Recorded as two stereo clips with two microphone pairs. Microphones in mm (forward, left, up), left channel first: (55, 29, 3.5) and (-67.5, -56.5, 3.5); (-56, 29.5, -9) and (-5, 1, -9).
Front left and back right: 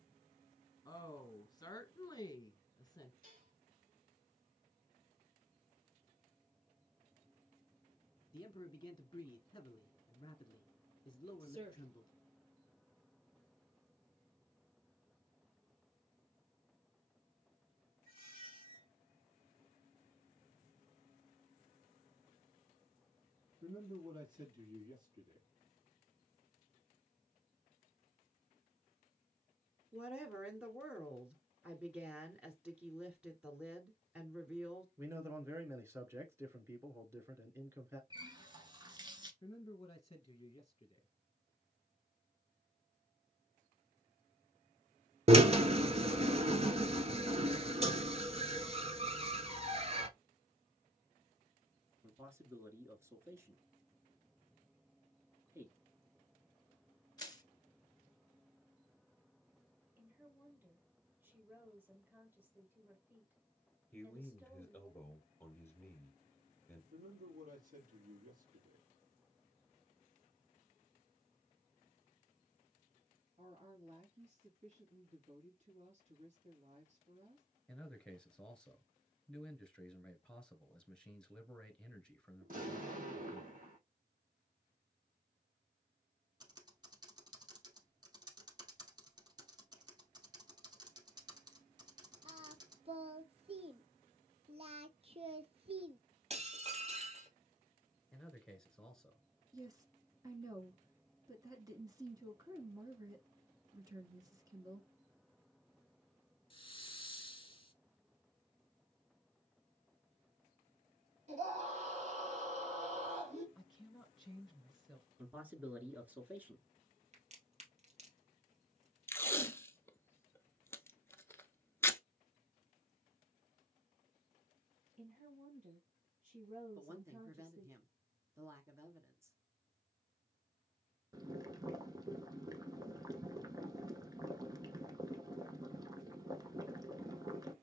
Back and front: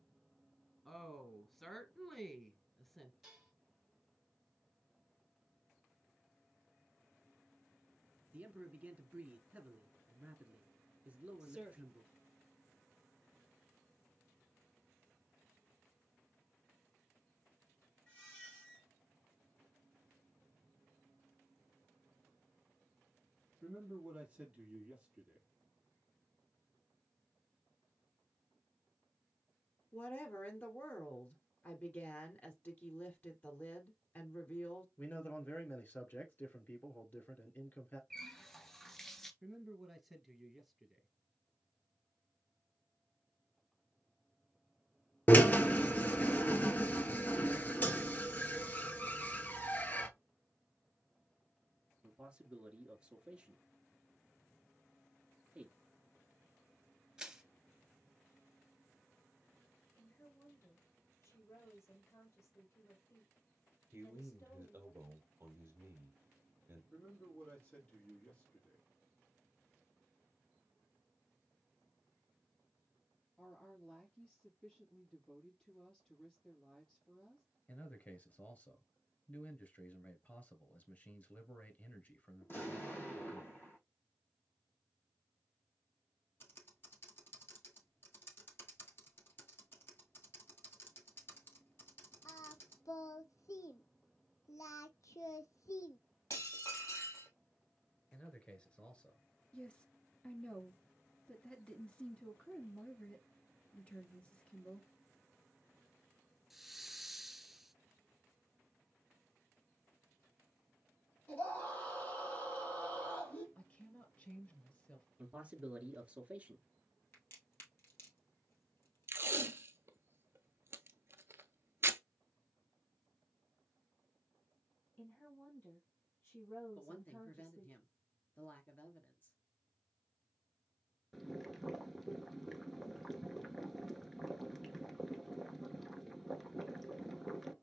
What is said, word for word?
Oh, certainly. Essentially. The Emperor began to breathe heavily and rapidly. His lower Sir. lip trembled. Remember what I said to you yesterday? Whatever in the world, I began as Dickie lifted the lid and revealed... We know that on very many subjects, different people hold different and incompatible... Remember what I said to you yesterday? The possibility of sulfation. Hey. In her wonder, she rose unconsciously to her feet. He leaned his elbow on his knee and... Remember what I said to you yesterday? Are our lackeys sufficiently devoted to us to risk their lives for us? In other cases also, new industries are made possible as machines liberate energy from the... Apple-scene. Latcher-scene. In other cases also. Yes, I know, but that didn't seem to occur to Margaret, returned Missus Kimball. I cannot change myself. The possibility of sulfation. In her wonder, she rose. But one thing prevented him, the lack of evidence.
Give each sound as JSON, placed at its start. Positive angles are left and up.
{"t": 0.8, "sound": "a woman speaking", "azimuth_deg": 70, "distance_m": 1.2}
{"t": 3.2, "sound": "dishes clattering", "azimuth_deg": -120, "distance_m": 4.5}
{"t": 8.3, "sound": "a man speaking", "azimuth_deg": 10, "distance_m": 1.5}
{"t": 11.4, "sound": "a woman speaking", "azimuth_deg": -105, "distance_m": 1.9}
{"t": 18.1, "sound": "a squeak", "azimuth_deg": -140, "distance_m": 3.0}
{"t": 23.6, "sound": "a man speaking", "azimuth_deg": -105, "distance_m": 3.0}
{"t": 29.9, "sound": "a woman speaking", "azimuth_deg": 140, "distance_m": 1.2}
{"t": 35.0, "sound": "a man speaking", "azimuth_deg": 155, "distance_m": 1.7}
{"t": 38.1, "sound": "a running tap", "azimuth_deg": -135, "distance_m": 0.8}
{"t": 39.4, "sound": "a man speaking", "azimuth_deg": 65, "distance_m": 1.2}
{"t": 45.3, "sound": "a drill", "azimuth_deg": -165, "distance_m": 0.8}
{"t": 52.0, "sound": "a man speaking", "azimuth_deg": -90, "distance_m": 1.3}
{"t": 57.2, "sound": "crushing", "azimuth_deg": 35, "distance_m": 1.1}
{"t": 60.0, "sound": "a woman speaking", "azimuth_deg": 140, "distance_m": 2.5}
{"t": 63.9, "sound": "a man speaking", "azimuth_deg": -30, "distance_m": 1.5}
{"t": 66.9, "sound": "a man speaking", "azimuth_deg": -145, "distance_m": 4.0}
{"t": 73.4, "sound": "a woman speaking", "azimuth_deg": -140, "distance_m": 2.5}
{"t": 77.7, "sound": "a man speaking", "azimuth_deg": 115, "distance_m": 1.4}
{"t": 82.4, "sound": "an explosion", "azimuth_deg": -160, "distance_m": 3.0}
{"t": 86.4, "sound": "typing on a keyboard", "azimuth_deg": 170, "distance_m": 1.4}
{"t": 92.2, "sound": "singing", "azimuth_deg": 170, "distance_m": 0.7}
{"t": 96.3, "sound": "dishes clattering", "azimuth_deg": 180, "distance_m": 2.5}
{"t": 98.1, "sound": "a man speaking", "azimuth_deg": 115, "distance_m": 1.4}
{"t": 99.5, "sound": "a woman speaking", "azimuth_deg": -175, "distance_m": 1.2}
{"t": 106.5, "sound": "a hiss", "azimuth_deg": 60, "distance_m": 0.6}
{"t": 111.3, "sound": "a scream", "azimuth_deg": -165, "distance_m": 2.5}
{"t": 113.5, "sound": "a woman speaking", "azimuth_deg": 130, "distance_m": 1.8}
{"t": 115.2, "sound": "a man speaking", "azimuth_deg": -75, "distance_m": 1.4}
{"t": 117.1, "sound": "a crack", "azimuth_deg": -175, "distance_m": 2.5}
{"t": 119.1, "sound": "tape being pulled", "azimuth_deg": -35, "distance_m": 0.5}
{"t": 125.0, "sound": "a woman speaking", "azimuth_deg": -160, "distance_m": 2.5}
{"t": 126.8, "sound": "a woman speaking", "azimuth_deg": 160, "distance_m": 1.2}
{"t": 131.1, "sound": "boiling", "azimuth_deg": -130, "distance_m": 0.8}